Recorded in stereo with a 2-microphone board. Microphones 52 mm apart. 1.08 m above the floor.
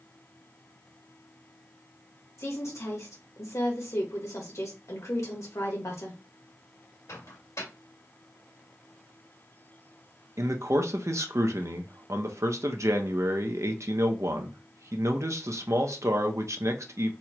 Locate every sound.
2.4 s a woman speaking: 70° left (ahead or behind), 1.8 m
7.1 s a microwave: 75° left (ahead or behind), 2 m
10.4 s a man speaking: 65° right (ahead or behind), 0.8 m